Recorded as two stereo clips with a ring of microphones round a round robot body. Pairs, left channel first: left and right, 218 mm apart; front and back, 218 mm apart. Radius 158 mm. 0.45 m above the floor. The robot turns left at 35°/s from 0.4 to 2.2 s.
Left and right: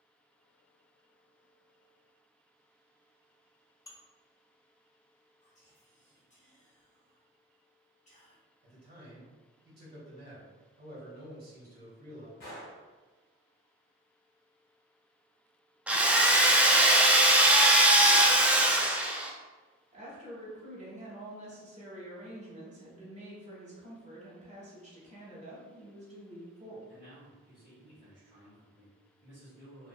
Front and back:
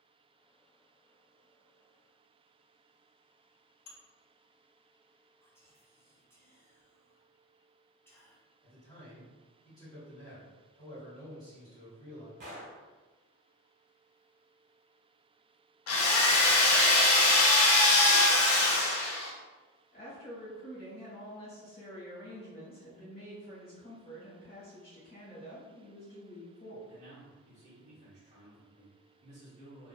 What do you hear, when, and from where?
3.9 s dishes clattering: 20° left, 0.7 m
5.4 s whispering: 70° left, 1.1 m
8.6 s a man speaking: 70° right, 1.6 m
12.4 s a gunshot: 135° left, 1.3 m
15.9 s a drill: 5° right, 0.6 m
19.9 s a woman speaking: 40° right, 1.2 m
26.9 s a man speaking: 150° left, 1.0 m